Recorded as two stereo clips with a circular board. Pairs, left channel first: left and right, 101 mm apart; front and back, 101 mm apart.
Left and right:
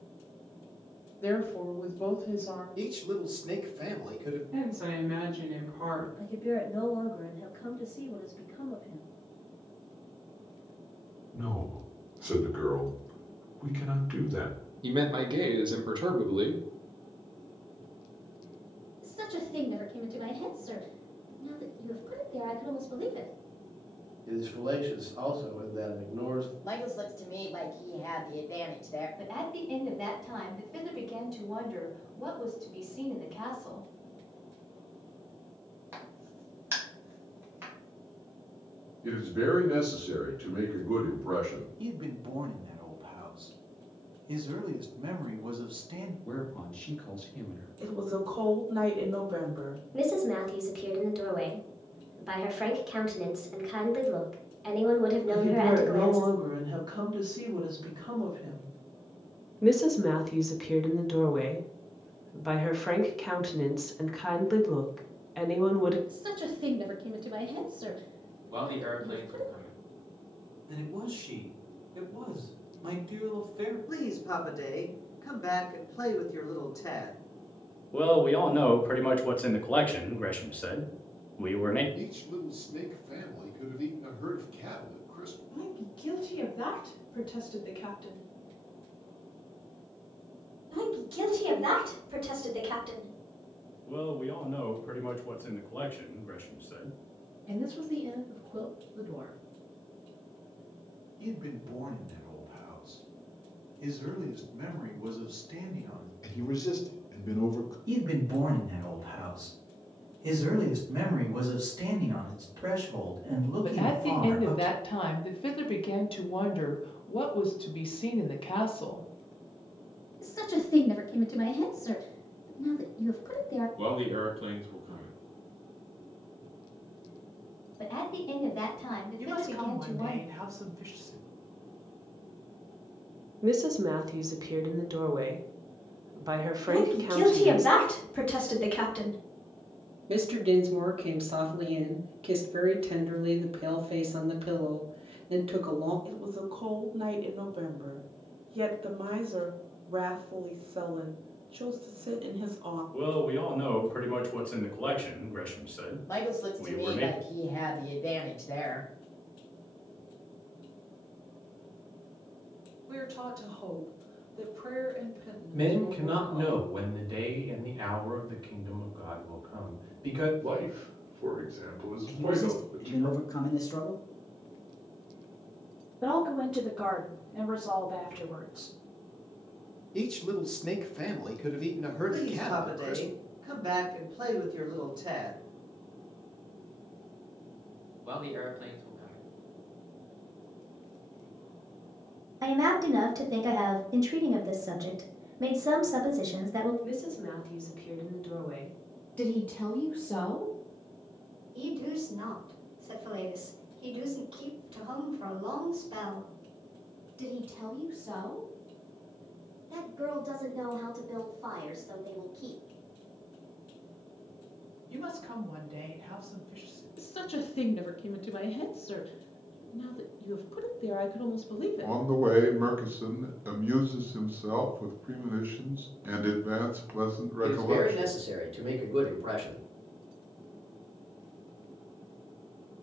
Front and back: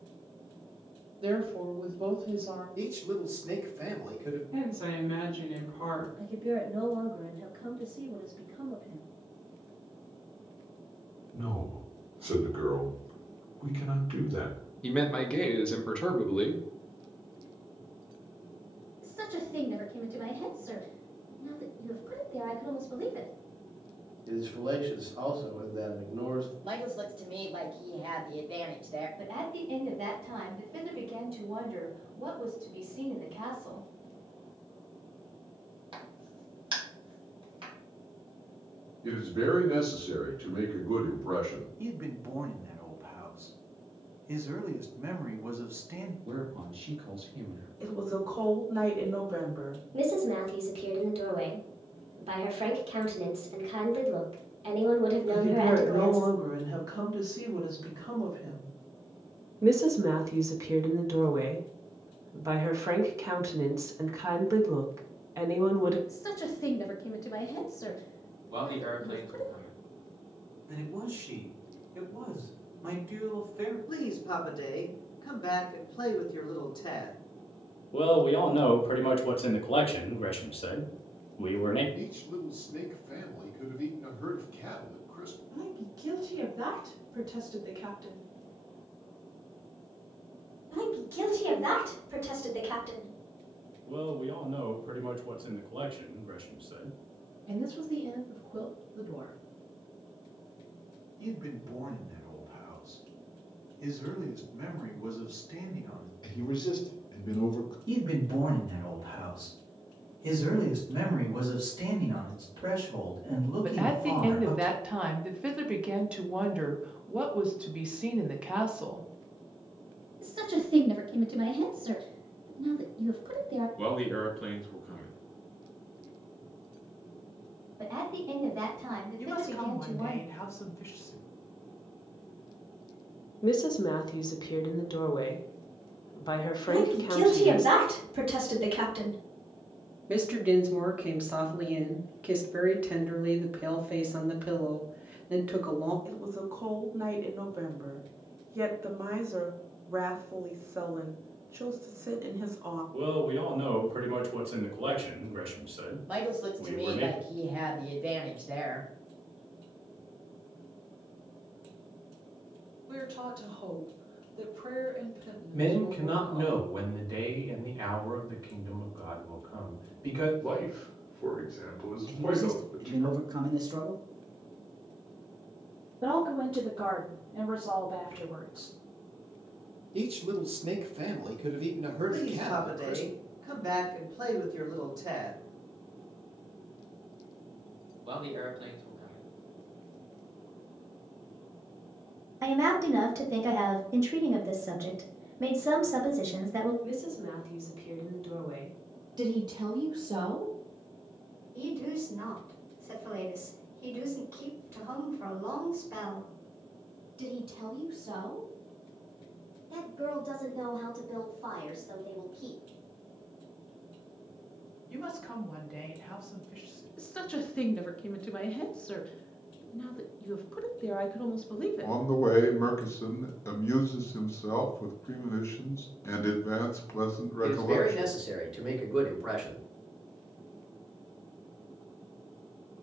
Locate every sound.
1.2 s a woman speaking: 160° left, 1.0 m
2.8 s a man speaking: 120° right, 1.3 m
4.5 s a woman speaking: 145° right, 1.4 m
6.2 s a woman speaking: 145° left, 0.6 m
11.3 s a man speaking: 165° right, 1.2 m
14.8 s a man speaking: 75° right, 0.6 m
19.0 s a woman speaking: 115° right, 1.6 m
24.3 s a man speaking: 135° right, 0.9 m
26.6 s a woman speaking: 150° left, 1.0 m
29.2 s a woman speaking: 175° right, 1.4 m
35.9 s a crack: 155° right, 1.0 m
39.0 s a man speaking: 145° right, 1.4 m
41.8 s a man speaking: 115° right, 0.6 m
46.2 s a man speaking: 170° left, 0.8 m
47.8 s a woman speaking: 130° right, 2.0 m
49.9 s a woman speaking: 175° right, 1.0 m
55.3 s a woman speaking: 130° right, 1.3 m
59.6 s a woman speaking: straight behind, 0.5 m
66.1 s a woman speaking: 55° right, 0.7 m
68.5 s a man speaking: 140° right, 1.1 m
70.7 s a man speaking: 115° right, 1.1 m
73.9 s a man speaking: 35° left, 0.6 m
77.9 s a man speaking: 15° left, 0.6 m
81.9 s a man speaking: 110° right, 1.8 m
85.5 s a woman speaking: 130° left, 0.9 m
90.7 s a woman speaking: 120° right, 1.9 m
93.9 s a man speaking: 160° left, 0.7 m
97.5 s a woman speaking: 150° right, 1.9 m
101.2 s a man speaking: 125° right, 1.4 m
106.2 s a man speaking: 40° left, 0.6 m
107.9 s a man speaking: 145° right, 1.3 m
113.6 s a woman speaking: 100° left, 0.6 m
120.2 s a woman speaking: 145° left, 0.8 m
123.8 s a man speaking: 90° right, 1.6 m
127.8 s a woman speaking: 120° left, 1.1 m
129.2 s a woman speaking: 50° right, 0.7 m
133.4 s a woman speaking: 40° right, 0.5 m
136.7 s a woman speaking: 170° left, 1.1 m
140.1 s a woman speaking: 105° right, 0.7 m
146.1 s a woman speaking: 115° right, 0.6 m
152.9 s a man speaking: 165° left, 0.9 m
156.1 s a woman speaking: 115° left, 0.6 m
162.9 s a woman speaking: 145° right, 1.5 m
165.5 s a man speaking: 130° right, 1.4 m
170.4 s a man speaking: 90° right, 0.8 m
172.1 s a man speaking: 140° left, 0.5 m
176.0 s a woman speaking: 170° right, 0.9 m
179.9 s a man speaking: 175° left, 0.7 m
182.1 s a man speaking: 130° right, 1.3 m
188.1 s a man speaking: 160° right, 1.0 m
192.4 s a woman speaking: 130° right, 0.8 m
196.8 s a woman speaking: 170° left, 1.2 m
199.2 s a woman speaking: 160° left, 0.6 m
201.5 s a woman speaking: 120° right, 2.0 m
207.2 s a woman speaking: 160° right, 1.7 m
209.7 s a woman speaking: 145° right, 1.5 m
214.9 s a woman speaking: 95° right, 1.4 m
217.0 s a woman speaking: 80° left, 0.5 m
221.8 s a man speaking: 35° right, 0.6 m
227.4 s a man speaking: 95° right, 1.0 m